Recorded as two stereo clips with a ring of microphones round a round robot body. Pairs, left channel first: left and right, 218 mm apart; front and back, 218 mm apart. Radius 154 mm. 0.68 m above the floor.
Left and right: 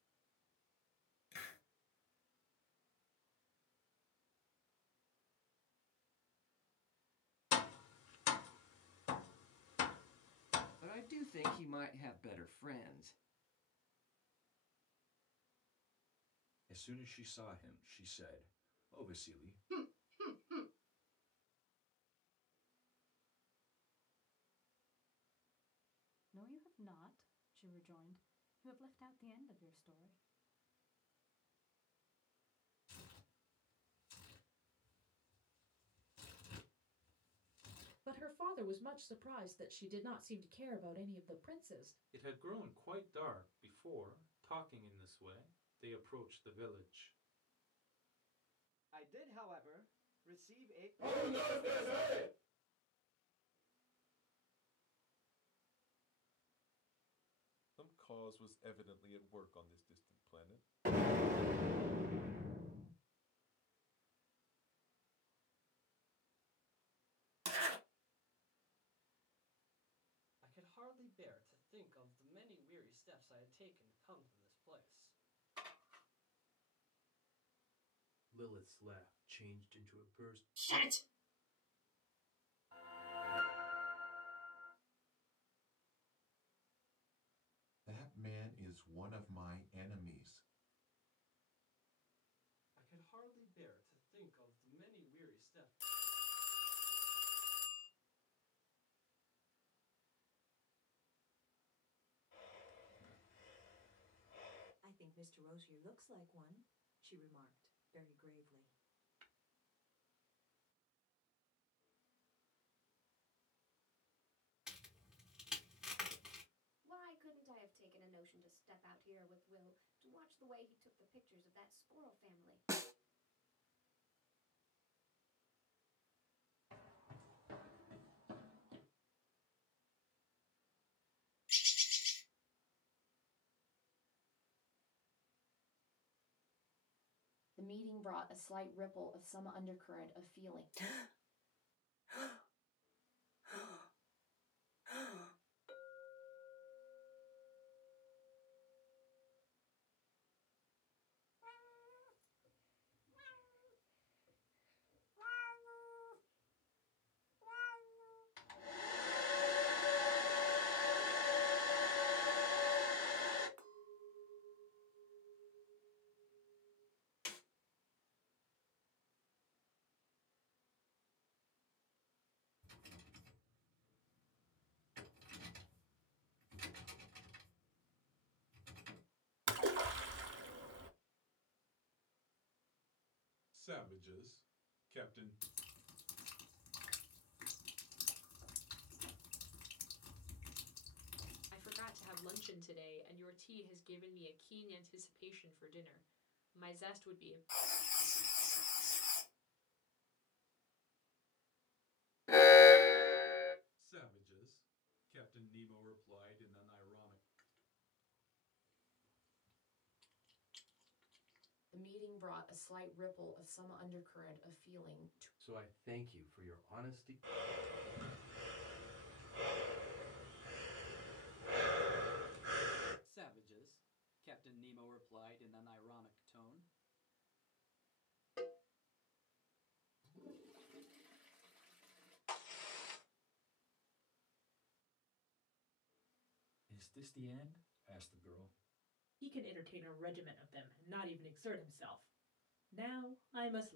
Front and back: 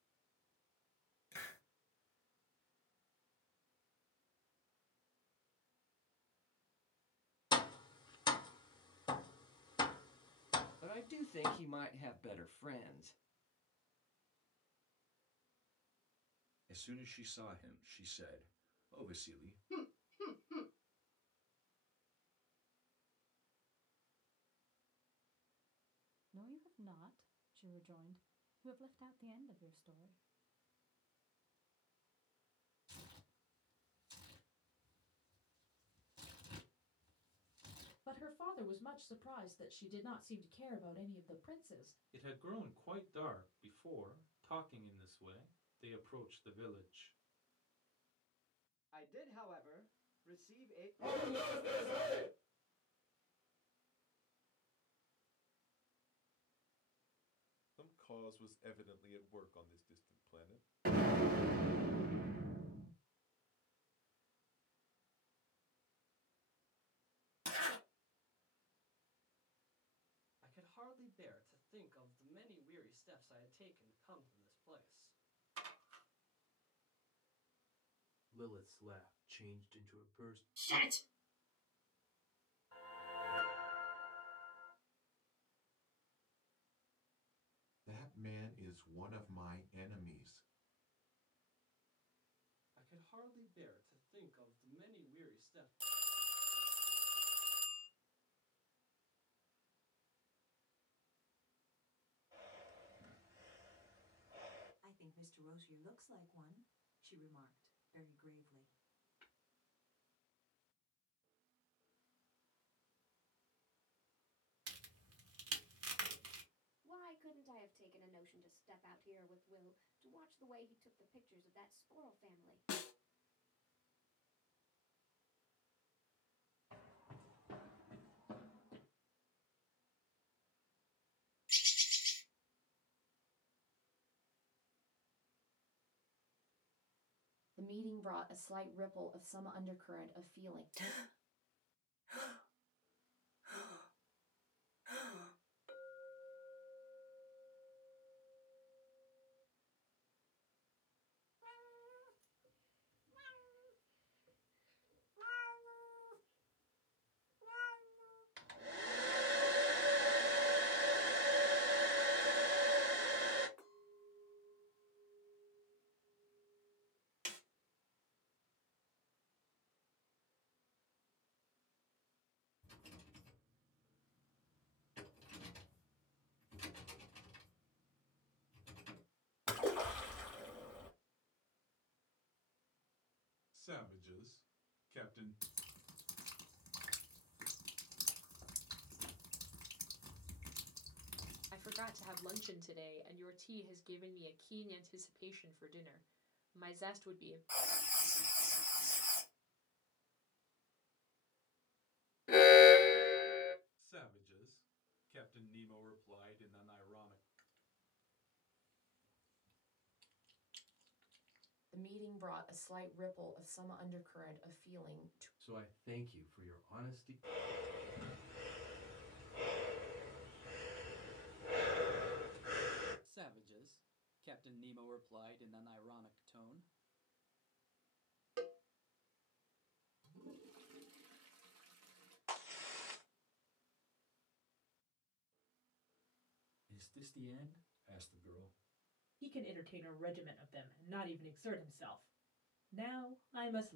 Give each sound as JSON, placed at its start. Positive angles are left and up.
{"t": 1.3, "sound": "a hiss", "azimuth_deg": 75, "distance_m": 1.1}
{"t": 7.5, "sound": "tapping", "azimuth_deg": 70, "distance_m": 0.8}
{"t": 10.8, "sound": "a woman speaking", "azimuth_deg": 55, "distance_m": 1.0}
{"t": 16.7, "sound": "a man speaking", "azimuth_deg": 170, "distance_m": 0.9}
{"t": 19.7, "sound": "laughter", "azimuth_deg": -75, "distance_m": 1.7}
{"t": 26.3, "sound": "a woman speaking", "azimuth_deg": 170, "distance_m": 0.5}
{"t": 32.9, "sound": "tearing paper", "azimuth_deg": 110, "distance_m": 1.7}
{"t": 38.1, "sound": "a woman speaking", "azimuth_deg": -65, "distance_m": 0.7}
{"t": 42.1, "sound": "a man speaking", "azimuth_deg": -120, "distance_m": 1.0}
{"t": 48.9, "sound": "a man speaking", "azimuth_deg": -95, "distance_m": 0.6}
{"t": 51.0, "sound": "a shout", "azimuth_deg": -85, "distance_m": 1.1}
{"t": 57.8, "sound": "a man speaking", "azimuth_deg": 35, "distance_m": 0.6}
{"t": 60.9, "sound": "an explosion", "azimuth_deg": -140, "distance_m": 0.7}
{"t": 67.5, "sound": "a zipper", "azimuth_deg": -115, "distance_m": 1.0}
{"t": 70.4, "sound": "a man speaking", "azimuth_deg": -110, "distance_m": 1.0}
{"t": 75.6, "sound": "dishes clattering", "azimuth_deg": -165, "distance_m": 0.7}
{"t": 78.3, "sound": "a man speaking", "azimuth_deg": -115, "distance_m": 1.9}
{"t": 80.6, "sound": "a shout", "azimuth_deg": -120, "distance_m": 2.0}
{"t": 82.7, "sound": "a whoosh", "azimuth_deg": -125, "distance_m": 2.0}
{"t": 87.9, "sound": "a man speaking", "azimuth_deg": -125, "distance_m": 2.0}
{"t": 92.8, "sound": "a man speaking", "azimuth_deg": 120, "distance_m": 1.4}
{"t": 95.8, "sound": "a phone ringing", "azimuth_deg": 115, "distance_m": 0.7}
{"t": 102.3, "sound": "breathing", "azimuth_deg": 110, "distance_m": 1.9}
{"t": 104.8, "sound": "a woman speaking", "azimuth_deg": -135, "distance_m": 1.5}
{"t": 109.2, "sound": "tapping", "azimuth_deg": -95, "distance_m": 0.8}
{"t": 114.7, "sound": "a crack", "azimuth_deg": -175, "distance_m": 1.0}
{"t": 116.8, "sound": "a woman speaking", "azimuth_deg": -115, "distance_m": 1.5}
{"t": 122.7, "sound": "a snare drum", "azimuth_deg": -10, "distance_m": 0.5}
{"t": 126.7, "sound": "footsteps", "azimuth_deg": -115, "distance_m": 2.0}
{"t": 131.5, "sound": "a bird", "azimuth_deg": 70, "distance_m": 1.5}
{"t": 137.6, "sound": "a woman speaking", "azimuth_deg": 160, "distance_m": 0.9}
{"t": 140.7, "sound": "a gasp", "azimuth_deg": 145, "distance_m": 1.5}
{"t": 145.7, "sound": "a clink", "azimuth_deg": 130, "distance_m": 1.6}
{"t": 151.4, "sound": "a cat meowing", "azimuth_deg": 155, "distance_m": 1.1}
{"t": 158.4, "sound": "a hair dryer", "azimuth_deg": 140, "distance_m": 1.3}
{"t": 163.6, "sound": "a clink", "azimuth_deg": -90, "distance_m": 0.8}
{"t": 167.2, "sound": "a snare drum", "azimuth_deg": 130, "distance_m": 1.8}
{"t": 172.6, "sound": "a rattle", "azimuth_deg": -110, "distance_m": 1.8}
{"t": 179.5, "sound": "a splash", "azimuth_deg": -95, "distance_m": 0.5}
{"t": 183.5, "sound": "a man speaking", "azimuth_deg": -105, "distance_m": 1.5}
{"t": 185.4, "sound": "dripping", "azimuth_deg": 105, "distance_m": 1.6}
{"t": 191.5, "sound": "a woman speaking", "azimuth_deg": 105, "distance_m": 1.1}
{"t": 197.5, "sound": "writing", "azimuth_deg": 100, "distance_m": 1.8}
{"t": 202.3, "sound": "an alarm", "azimuth_deg": 20, "distance_m": 0.7}
{"t": 203.8, "sound": "a man speaking", "azimuth_deg": 80, "distance_m": 1.8}
{"t": 207.4, "sound": "chewing", "azimuth_deg": -175, "distance_m": 0.6}
{"t": 211.7, "sound": "a woman speaking", "azimuth_deg": 105, "distance_m": 1.7}
{"t": 215.4, "sound": "a man speaking", "azimuth_deg": -115, "distance_m": 1.1}
{"t": 217.2, "sound": "breathing", "azimuth_deg": -80, "distance_m": 1.6}
{"t": 223.1, "sound": "a man speaking", "azimuth_deg": 130, "distance_m": 0.6}
{"t": 228.4, "sound": "a cowbell", "azimuth_deg": 170, "distance_m": 0.8}
{"t": 230.0, "sound": "a toilet flushing", "azimuth_deg": -160, "distance_m": 0.6}
{"t": 232.3, "sound": "a crack", "azimuth_deg": 110, "distance_m": 1.2}
{"t": 236.7, "sound": "a man speaking", "azimuth_deg": 175, "distance_m": 1.4}
{"t": 239.2, "sound": "a woman speaking", "azimuth_deg": -135, "distance_m": 1.1}